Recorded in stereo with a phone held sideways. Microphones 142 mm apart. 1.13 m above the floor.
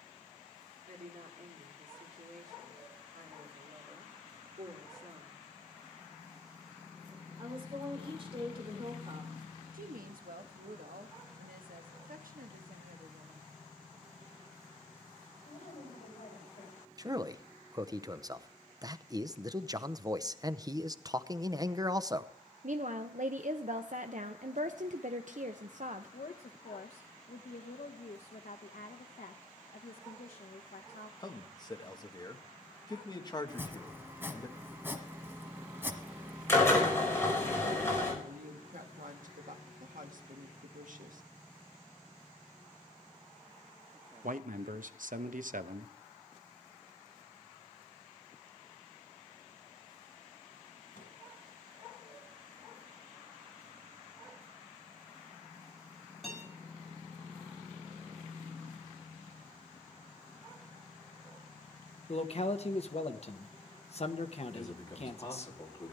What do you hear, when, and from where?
0.9 s a woman speaking: 75° right (ahead or behind), 4 m
7.4 s a woman speaking: 40° right (ahead or behind), 3 m
9.7 s a woman speaking: 85° right, 1.2 m
15.4 s a woman speaking: 60° left (ahead or behind), 5.5 m
17.0 s a man speaking: 25° right (ahead or behind), 0.6 m
22.6 s a woman speaking: 65° right (ahead or behind), 0.6 m
26.1 s a woman speaking: 80° left, 0.8 m
31.2 s a man speaking: 30° left (ahead or behind), 1.3 m
33.5 s chopping: 15° right (ahead or behind), 1.3 m
36.5 s a drill: 20° left (ahead or behind), 5.5 m
38.2 s a woman speaking: 70° right (ahead or behind), 1.6 m
44.2 s a man speaking: 70° right (ahead or behind), 0.7 m
51.0 s a microwave: 70° left (ahead or behind), 5.5 m
56.2 s a guitar: centre (ahead or behind), 7 m
62.1 s a man speaking: 45° left (ahead or behind), 1.1 m
64.5 s a man speaking: 30° left (ahead or behind), 3 m